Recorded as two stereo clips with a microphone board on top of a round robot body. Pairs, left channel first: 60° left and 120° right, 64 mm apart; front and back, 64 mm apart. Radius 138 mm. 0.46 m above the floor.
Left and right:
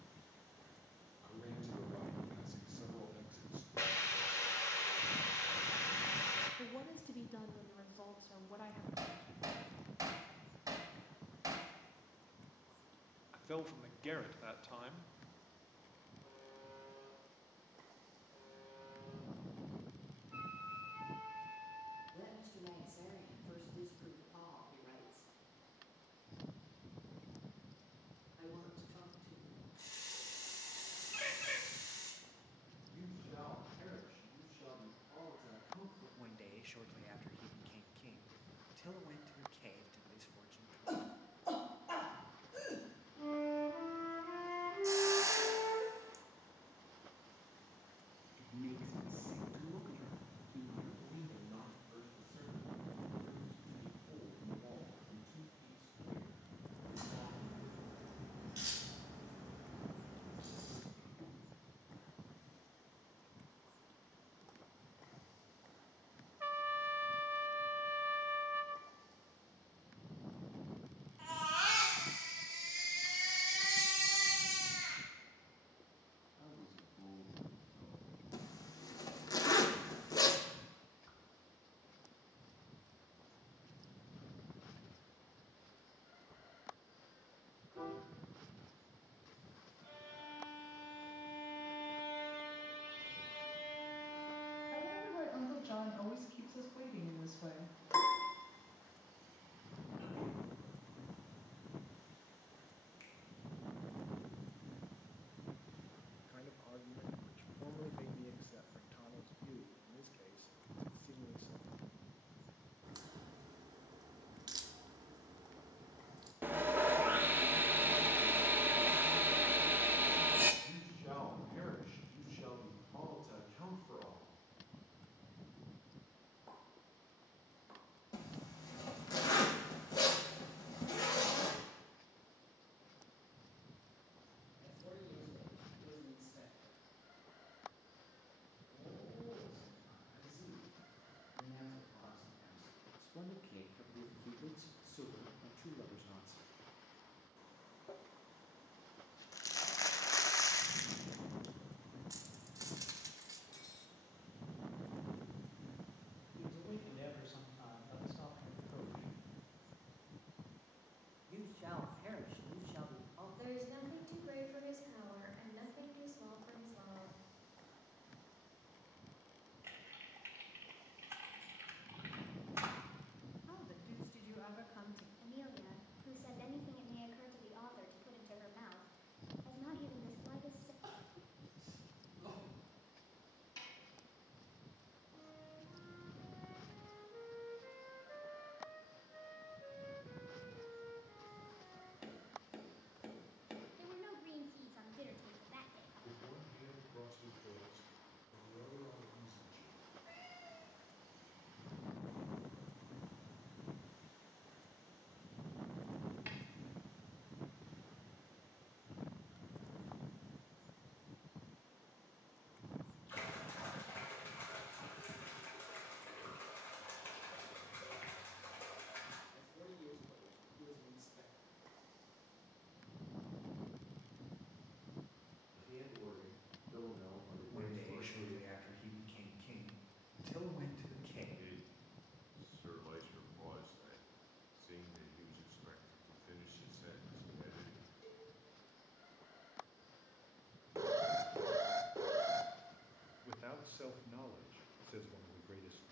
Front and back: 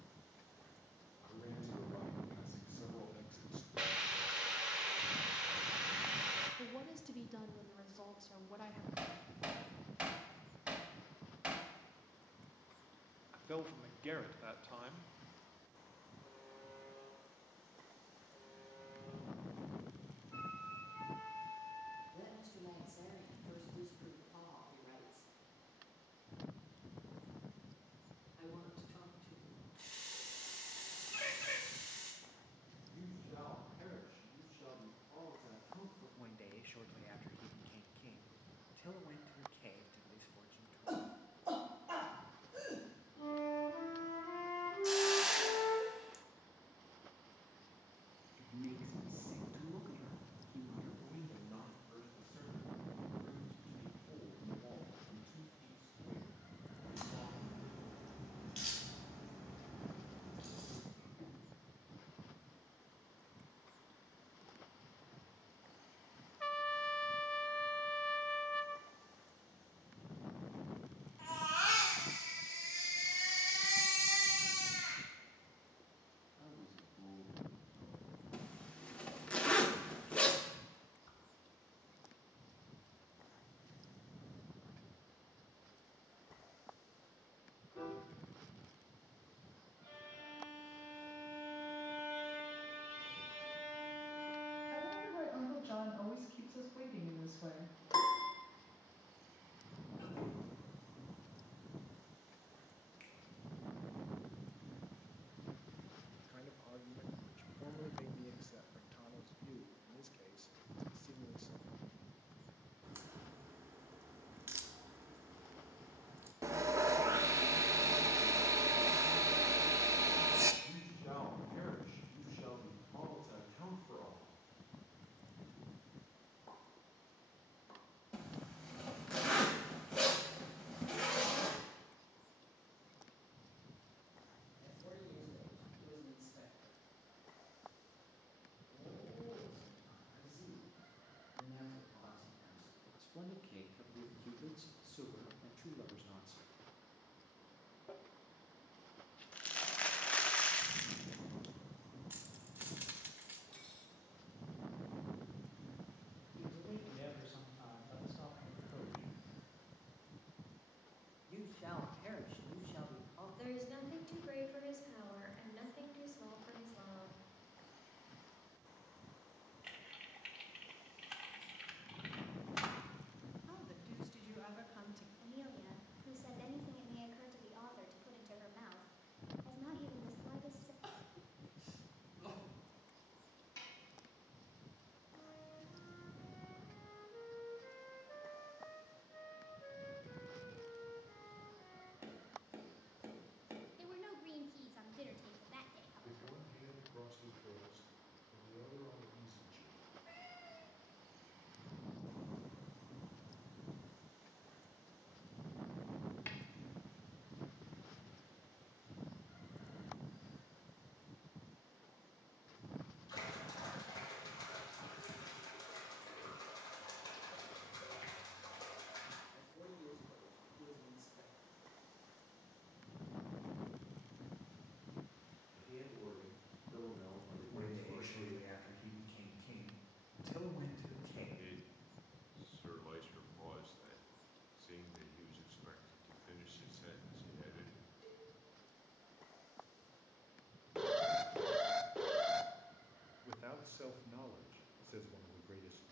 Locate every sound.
1.2 s a man speaking: 15° right, 1.8 m; by 3.7 s 75° right, 1.4 m
3.8 s a hiss: 105° left, 1.1 m
6.6 s a woman speaking: 70° left, 0.9 m
9.0 s hammering: 110° right, 1.2 m
13.3 s a man speaking: 165° left, 0.8 m
16.2 s a buzzer: 75° right, 3 m
20.3 s a flute: 50° right, 1.0 m
22.1 s a woman speaking: 5° left, 3 m
28.4 s a woman speaking: 70° right, 3.5 m
29.8 s a running tap: 75° left, 1.5 m
31.1 s a bird: 5° right, 1.1 m
32.9 s a man speaking: 30° right, 3.5 m
36.2 s a man speaking: 30° right, 0.8 m
40.9 s a shout: 110° left, 2 m
43.2 s a flute: 20° right, 0.9 m
44.8 s a hiss: 100° right, 0.7 m
48.4 s a woman speaking: 145° right, 1.4 m
51.0 s a man speaking: 80° right, 2.5 m
56.8 s a crack: 75° right, 4 m
60.9 s a squeak: 5° right, 2.5 m
66.4 s a trumpet: 75° right, 0.6 m
71.2 s a baby crying: 35° right, 3 m
76.4 s a man speaking: 30° left, 3.5 m
78.3 s a zipper: 70° left, 0.7 m
81.1 s a whoosh: 10° right, 1.2 m
87.8 s a piano: 65° right, 3 m
89.8 s a violin: 50° right, 3.5 m
94.7 s a woman speaking: 60° left, 3 m
97.9 s a piano: 10° left, 0.7 m
99.9 s a squeak: 50° right, 2 m
103.0 s a finger snap: 70° left, 1.5 m
106.3 s a man speaking: 65° left, 0.8 m
112.8 s a crack: 125° right, 0.6 m
116.4 s sawing: 170° right, 0.6 m
120.6 s a man speaking: 25° right, 3 m
126.5 s a pop: 40° right, 1.4 m
128.1 s a zipper: 80° left, 0.6 m
134.6 s a man speaking: 35° right, 3.5 m
138.7 s a man speaking: 60° left, 2.5 m
143.0 s a man speaking: 75° left, 1.0 m
147.9 s crumpling: 65° left, 0.6 m
152.1 s keys jangling: 125° right, 0.8 m
153.5 s cutlery clinking: 70° left, 1.0 m
156.4 s a man speaking: 70° left, 2.5 m
161.3 s a man speaking: 65° right, 1.6 m
163.4 s a woman speaking: 85° right, 2 m
169.6 s typing on a keyboard: 100° right, 1.2 m
173.5 s a woman speaking: 95° left, 1.2 m
175.2 s a woman speaking: 105° left, 1.4 m
180.8 s crying: 90° right, 1.4 m
183.6 s a snare drum: 40° left, 3.5 m
185.1 s a flute: 40° right, 1.4 m
192.0 s tapping: 165° left, 1.4 m
193.8 s a woman speaking: 105° right, 1.0 m
196.0 s a man speaking: 95° left, 2 m
199.8 s a cat meowing: 50° right, 4 m
206.3 s a snare drum: 60° right, 0.6 m
213.1 s a splash: straight ahead, 1.2 m
219.3 s a man speaking: 35° right, 3.5 m
225.6 s a man speaking: 75° right, 1.5 m
227.5 s a man speaking: 15° right, 2.5 m
231.4 s a man speaking: 85° right, 1.6 m
238.0 s a cowbell: 90° left, 2.5 m
240.8 s an alarm: 100° right, 0.6 m
243.2 s a man speaking: 165° right, 1.0 m